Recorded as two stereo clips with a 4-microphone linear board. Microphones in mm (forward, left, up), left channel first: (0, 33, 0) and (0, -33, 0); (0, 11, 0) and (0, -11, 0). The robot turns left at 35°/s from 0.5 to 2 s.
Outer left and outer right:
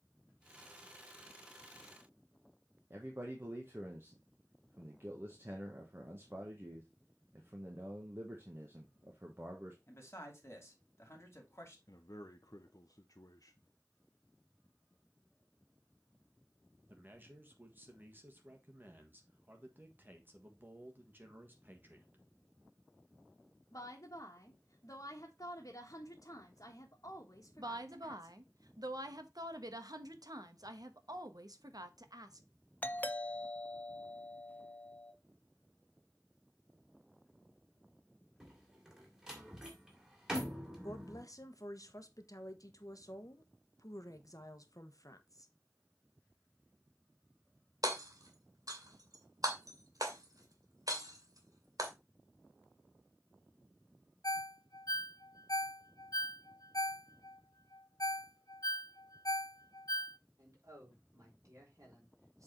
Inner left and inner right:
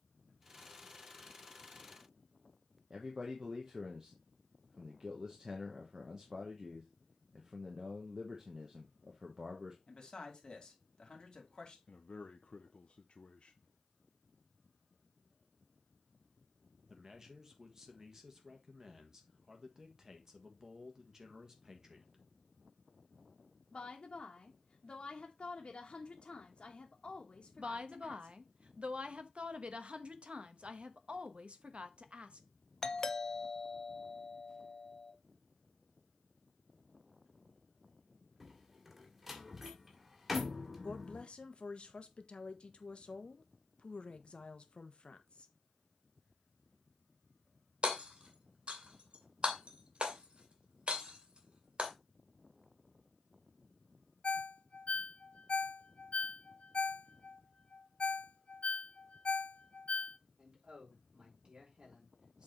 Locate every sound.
2.9 s a man speaking: 35° right (ahead or behind), 1.4 m
9.9 s a man speaking: 45° left (ahead or behind), 2.5 m
11.9 s a man speaking: 70° left (ahead or behind), 0.8 m
16.9 s a man speaking: 30° right (ahead or behind), 1.5 m
23.7 s a woman speaking: 70° left (ahead or behind), 1.4 m
27.6 s a woman speaking: 75° right (ahead or behind), 1.1 m
32.8 s a doorbell: 25° left (ahead or behind), 0.6 m
38.4 s a door slam: 10° right (ahead or behind), 2.5 m
40.8 s a woman speaking: 65° left (ahead or behind), 1.2 m
47.8 s hammering: 70° right (ahead or behind), 2 m
54.2 s a ringtone: 70° left (ahead or behind), 0.6 m
60.4 s a man speaking: 50° right (ahead or behind), 4 m